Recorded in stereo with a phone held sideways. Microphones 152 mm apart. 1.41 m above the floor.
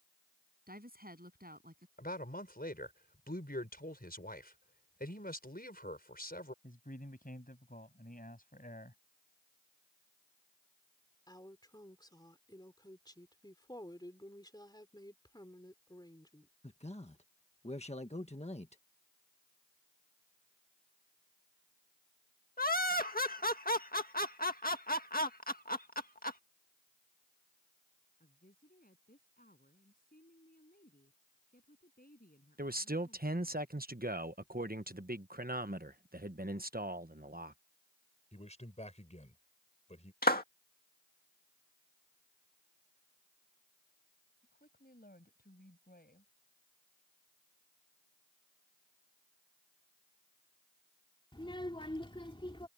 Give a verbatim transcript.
Diva's head looked out like a... About a month later, Bluebeard told his wife that he must leave her for several... His breathing became difficult, and he asked for air. Our trunks are in Okochi to be forwarded when we shall have made permanent arrangements. Good God, where shall I go tonight? A visitor at this hour and seemingly a lady, yet with a baby in her... There was still ten seconds to go, according to the big chronometer that had been installed in the lock. He wished him back again, but he... quickly learned to read Braille. No one, because people...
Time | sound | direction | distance
0.7 | a woman speaking | 80° right | ?
2.0 | a man speaking | 80° left | ?
6.6 | a man speaking | 65° left (ahead or behind) | ?
11.3 | a woman speaking | 25° left (ahead or behind) | ?
16.6 | a man speaking | 45° left (ahead or behind) | ?
22.6 | laughter | 75° left (ahead or behind) | ?
28.2 | a woman speaking | 75° left (ahead or behind) | ?
32.6 | a man speaking | 80° right | ?
38.3 | a man speaking | 45° left (ahead or behind) | ?
40.2 | a clap | 85° left | ?
44.4 | a woman speaking | 90° left | ?
51.3 | a child speaking | 35° left (ahead or behind) | ?